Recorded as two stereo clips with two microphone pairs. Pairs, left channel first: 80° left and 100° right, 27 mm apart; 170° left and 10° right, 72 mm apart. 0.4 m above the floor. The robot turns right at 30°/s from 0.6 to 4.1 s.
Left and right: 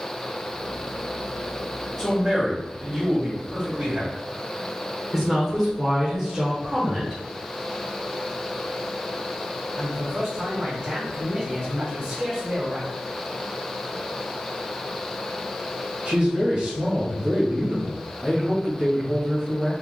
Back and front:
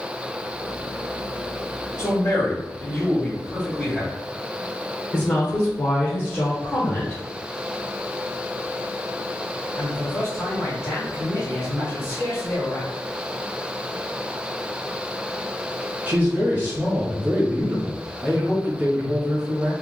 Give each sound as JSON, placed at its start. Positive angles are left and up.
{"t": 2.0, "sound": "a man speaking", "azimuth_deg": -170, "distance_m": 1.8}
{"t": 5.1, "sound": "a woman speaking", "azimuth_deg": -165, "distance_m": 1.1}
{"t": 9.8, "sound": "a man speaking", "azimuth_deg": -155, "distance_m": 1.8}
{"t": 16.1, "sound": "a man speaking", "azimuth_deg": -70, "distance_m": 2.0}